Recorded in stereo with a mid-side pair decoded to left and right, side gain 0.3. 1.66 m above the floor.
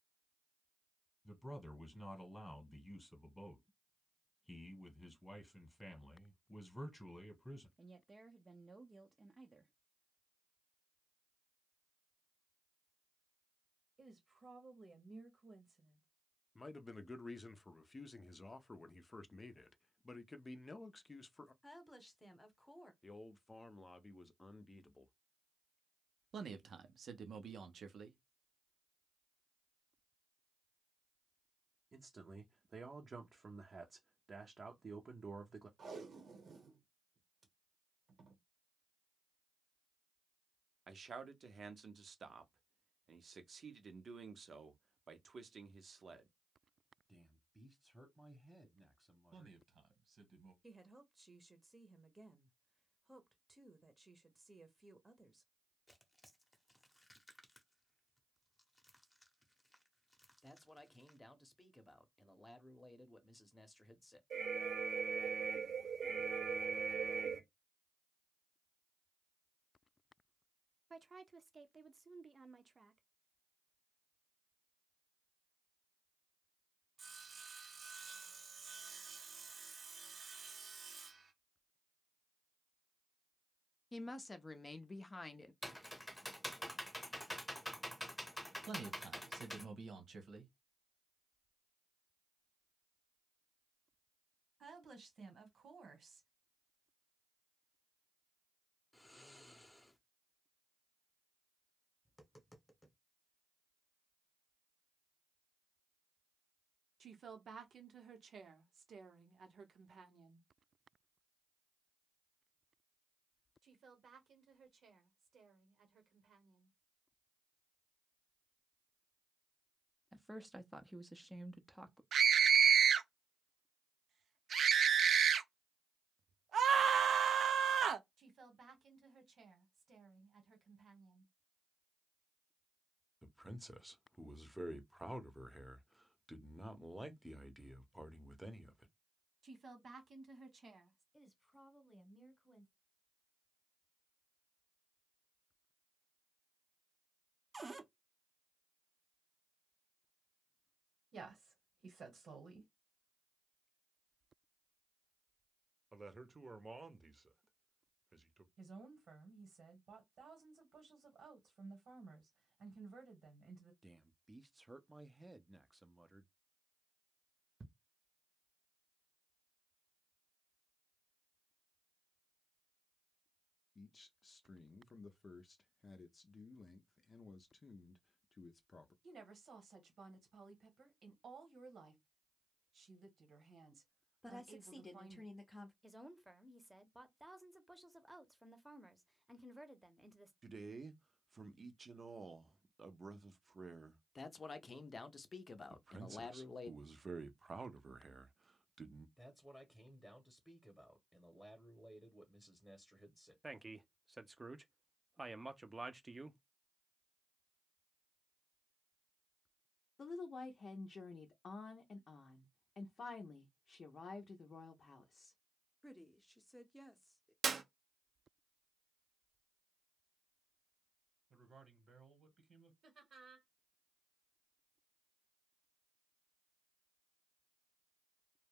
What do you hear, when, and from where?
1.2 s a man speaking: 20° left, 1.2 m
7.8 s a woman speaking: 25° right, 0.6 m
14.0 s a woman speaking: 40° right, 1.0 m
16.6 s a man speaking: 40° left, 0.5 m
21.6 s a woman speaking: 30° left, 1.0 m
23.0 s a man speaking: 35° left, 0.7 m
26.3 s a man speaking: 65° right, 0.7 m
31.9 s a man speaking: 40° right, 0.7 m
35.8 s tape being pulled: 70° right, 1.1 m
40.9 s a man speaking: 55° right, 0.7 m
47.1 s a man speaking: straight ahead, 1.0 m
49.3 s a man speaking: 65° right, 1.4 m
50.6 s a woman speaking: 15° right, 0.9 m
55.9 s tearing paper: 25° left, 0.9 m
60.4 s a man speaking: 30° left, 0.9 m
64.3 s an alarm: 70° right, 1.1 m
70.9 s a woman speaking: 35° right, 0.7 m
77.0 s sawing: 50° right, 0.7 m
83.9 s a woman speaking: 35° left, 0.6 m
85.6 s typing on a keyboard: 20° left, 1.0 m
88.7 s a man speaking: 65° right, 1.3 m
94.6 s a woman speaking: 65° right, 1.4 m
98.9 s snoring: 20° left, 0.8 m
102.0 s tapping: 25° left, 1.2 m
107.0 s a woman speaking: 65° right, 0.9 m
113.6 s a woman speaking: 65° right, 1.1 m
120.1 s a woman speaking: straight ahead, 0.6 m
122.1 s a scream: 70° right, 0.5 m
128.2 s a woman speaking: 65° right, 1.3 m
133.2 s a man speaking: straight ahead, 0.8 m
139.4 s a woman speaking: 50° right, 1.1 m
141.1 s a woman speaking: 25° left, 1.2 m
147.5 s a cupboard door: 20° right, 0.6 m
151.1 s a woman speaking: 65° right, 1.2 m
155.9 s a man speaking: 30° right, 0.8 m
158.6 s a woman speaking: 65° right, 1.3 m
163.8 s a man speaking: 15° right, 0.6 m
167.6 s ticking: 35° right, 0.9 m
173.8 s a man speaking: 55° left, 0.5 m
179.0 s a woman speaking: 65° right, 1.3 m
184.2 s a woman speaking: 35° left, 0.7 m
185.8 s a woman speaking: 5° right, 0.9 m
190.4 s a man speaking: 40° right, 0.6 m
194.2 s a man speaking: 50° left, 0.6 m
195.7 s a man speaking: 40° right, 0.6 m
199.2 s a man speaking: 10° left, 1.0 m
203.4 s a man speaking: 20° right, 0.6 m
210.0 s a woman speaking: 65° left, 0.5 m
215.8 s a woman speaking: 15° left, 0.8 m
217.4 s a clap: 60° right, 0.6 m
221.3 s a man speaking: 60° right, 1.2 m
222.8 s laughter: 60° right, 1.1 m